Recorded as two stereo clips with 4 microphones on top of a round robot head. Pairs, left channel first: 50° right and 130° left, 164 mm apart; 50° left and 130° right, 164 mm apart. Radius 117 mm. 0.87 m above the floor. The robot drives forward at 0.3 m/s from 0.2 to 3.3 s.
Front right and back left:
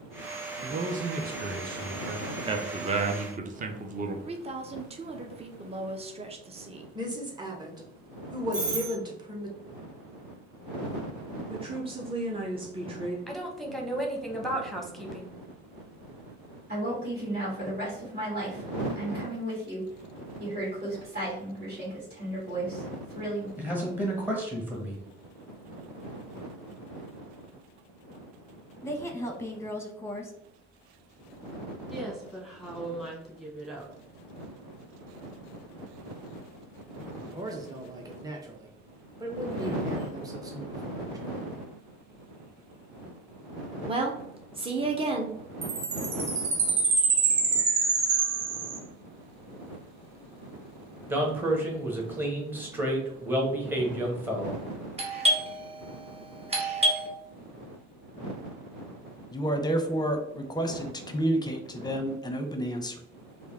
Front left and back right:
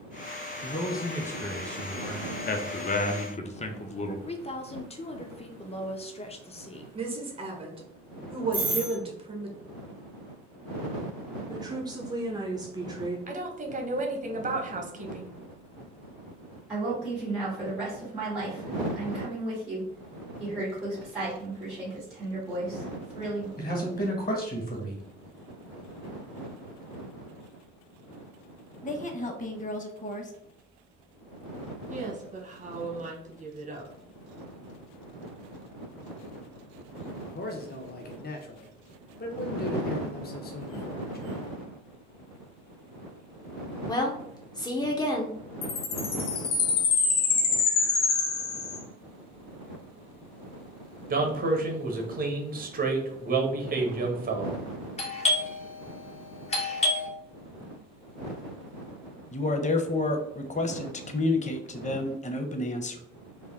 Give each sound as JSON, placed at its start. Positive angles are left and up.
{"t": 0.6, "sound": "a man speaking", "azimuth_deg": 100, "distance_m": 0.5}
{"t": 2.5, "sound": "a man speaking", "azimuth_deg": 70, "distance_m": 0.6}
{"t": 4.2, "sound": "a woman speaking", "azimuth_deg": 90, "distance_m": 0.6}
{"t": 7.0, "sound": "a woman speaking", "azimuth_deg": -175, "distance_m": 1.1}
{"t": 8.5, "sound": "a doorbell", "azimuth_deg": 155, "distance_m": 1.2}
{"t": 11.5, "sound": "a woman speaking", "azimuth_deg": 175, "distance_m": 0.8}
{"t": 13.3, "sound": "a woman speaking", "azimuth_deg": -140, "distance_m": 0.9}
{"t": 16.7, "sound": "a woman speaking", "azimuth_deg": 155, "distance_m": 1.9}
{"t": 23.6, "sound": "a man speaking", "azimuth_deg": 50, "distance_m": 1.4}
{"t": 28.8, "sound": "a woman speaking", "azimuth_deg": 20, "distance_m": 0.8}
{"t": 31.9, "sound": "a woman speaking", "azimuth_deg": -145, "distance_m": 1.3}
{"t": 37.2, "sound": "a man speaking", "azimuth_deg": 60, "distance_m": 0.6}
{"t": 43.9, "sound": "a woman speaking", "azimuth_deg": 100, "distance_m": 0.7}
{"t": 45.6, "sound": "a chime", "azimuth_deg": 80, "distance_m": 0.6}
{"t": 51.1, "sound": "a man speaking", "azimuth_deg": -155, "distance_m": 1.0}
{"t": 55.0, "sound": "a doorbell", "azimuth_deg": 85, "distance_m": 1.0}
{"t": 59.3, "sound": "a man speaking", "azimuth_deg": 10, "distance_m": 0.6}